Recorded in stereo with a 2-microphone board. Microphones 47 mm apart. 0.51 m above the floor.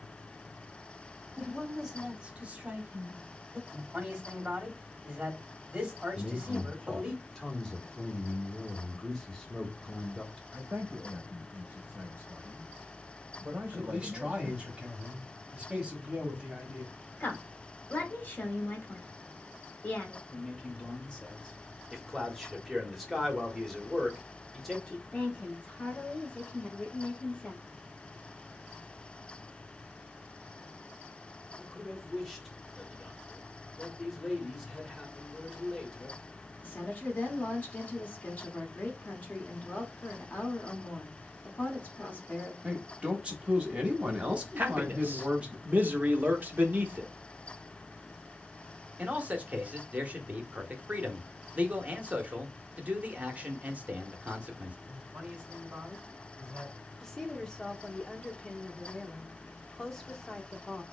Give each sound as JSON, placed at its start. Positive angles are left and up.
{"t": 1.4, "sound": "a woman speaking", "side_deg": 0, "distance_m": 1.4}
{"t": 3.7, "sound": "a man speaking", "side_deg": -25, "distance_m": 1.8}
{"t": 6.1, "sound": "a man speaking", "side_deg": 10, "distance_m": 1.1}
{"t": 10.5, "sound": "a man speaking", "side_deg": -40, "distance_m": 1.9}
{"t": 13.7, "sound": "a man speaking", "side_deg": -25, "distance_m": 1.4}
{"t": 17.2, "sound": "a woman speaking", "side_deg": 45, "distance_m": 1.2}
{"t": 20.3, "sound": "a man speaking", "side_deg": 20, "distance_m": 1.5}
{"t": 21.9, "sound": "a man speaking", "side_deg": 0, "distance_m": 1.1}
{"t": 24.9, "sound": "a woman speaking", "side_deg": 20, "distance_m": 1.4}
{"t": 31.6, "sound": "a man speaking", "side_deg": 5, "distance_m": 1.2}
{"t": 36.6, "sound": "a woman speaking", "side_deg": 40, "distance_m": 1.5}
{"t": 42.6, "sound": "a man speaking", "side_deg": -25, "distance_m": 1.0}
{"t": 44.6, "sound": "a man speaking", "side_deg": -40, "distance_m": 0.8}
{"t": 49.0, "sound": "a man speaking", "side_deg": -35, "distance_m": 0.8}
{"t": 54.9, "sound": "a man speaking", "side_deg": -25, "distance_m": 2.0}
{"t": 57.0, "sound": "a woman speaking", "side_deg": 10, "distance_m": 0.9}